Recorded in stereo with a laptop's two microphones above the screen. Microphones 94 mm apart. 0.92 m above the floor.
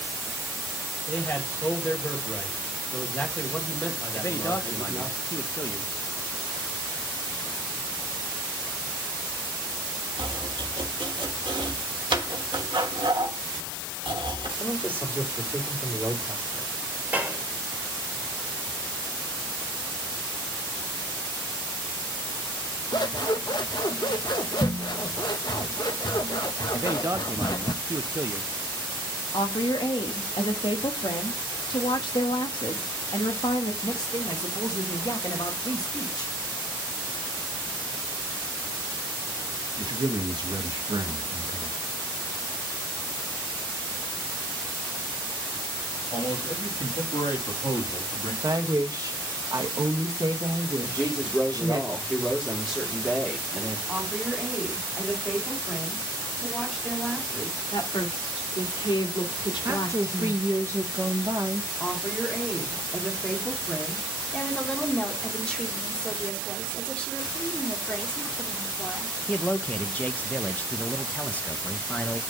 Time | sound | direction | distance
1.1 | a man speaking | 20° left (ahead or behind) | 1.3 m
4.2 | a man speaking | 30° left (ahead or behind) | 0.8 m
10.2 | chopping | 65° right (ahead or behind) | 1.2 m
14.6 | a man speaking | 25° right (ahead or behind) | 2.5 m
17.1 | a clap | 20° right (ahead or behind) | 2.5 m
22.9 | scissors | 55° left (ahead or behind) | 0.5 m
26.7 | a man speaking | 35° right (ahead or behind) | 0.6 m
29.3 | a woman speaking | 65° left (ahead or behind) | 1.2 m
33.8 | a man speaking | 50° left (ahead or behind) | 1.3 m
39.8 | a man speaking | 60° right (ahead or behind) | 1.0 m
46.1 | a man speaking | 60° left (ahead or behind) | 1.9 m
48.4 | a woman speaking | 45° right (ahead or behind) | 1.2 m
50.8 | a woman speaking | 10° left (ahead or behind) | 3 m
53.9 | a woman speaking | 5° right (ahead or behind) | 2 m
57.7 | a woman speaking | 60° left (ahead or behind) | 2 m
59.6 | a woman speaking | 35° right (ahead or behind) | 1.0 m
61.8 | a woman speaking | 5° left (ahead or behind) | 2.5 m
64.3 | a woman speaking | 15° left (ahead or behind) | 2 m
69.3 | a man speaking | 20° left (ahead or behind) | 0.6 m